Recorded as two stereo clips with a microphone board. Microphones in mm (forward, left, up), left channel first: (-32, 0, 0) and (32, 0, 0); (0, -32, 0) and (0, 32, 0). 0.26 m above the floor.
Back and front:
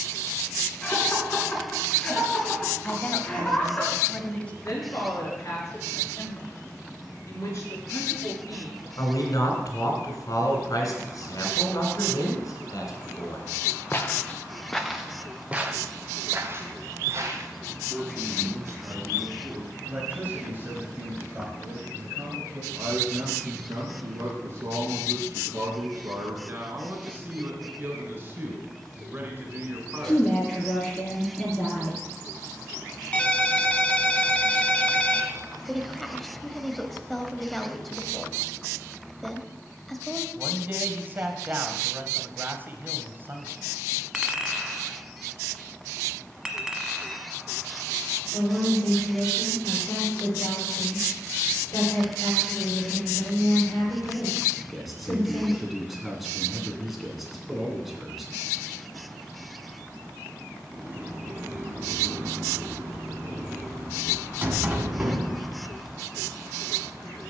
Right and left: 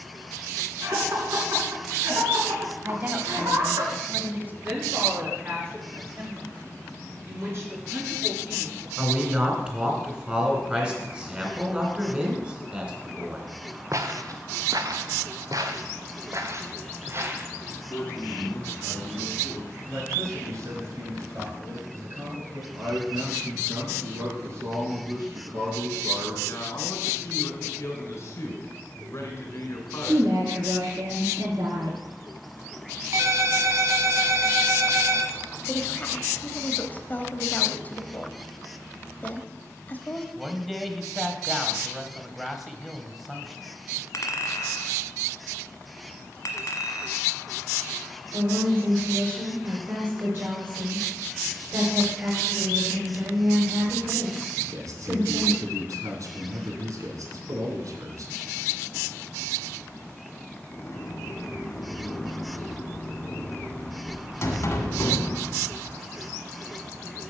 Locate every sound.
0.8 s laughter: 110° left, 3.5 m
2.8 s a woman speaking: 125° left, 1.5 m
4.6 s a woman speaking: 135° left, 3.5 m
9.0 s a man speaking: 160° left, 2.5 m
13.9 s footsteps: 125° left, 1.4 m; by 17.5 s 40° left, 2.5 m
17.9 s a man speaking: 35° right, 3 m
19.9 s a man speaking: 60° left, 3.5 m
22.7 s a man speaking: 45° left, 3 m
26.4 s a man speaking: 50° right, 2.5 m
30.0 s a woman speaking: 110° left, 4.5 m
33.1 s a ringtone: 110° left, 1.3 m
35.7 s a woman speaking: 95° right, 1.2 m
40.4 s a man speaking: straight ahead, 1.3 m
44.1 s a clink: 80° right, 1.1 m
48.3 s a woman speaking: 145° left, 5 m
54.6 s a man speaking: 90° left, 2.5 m
60.7 s a sliding door: 55° right, 1.5 m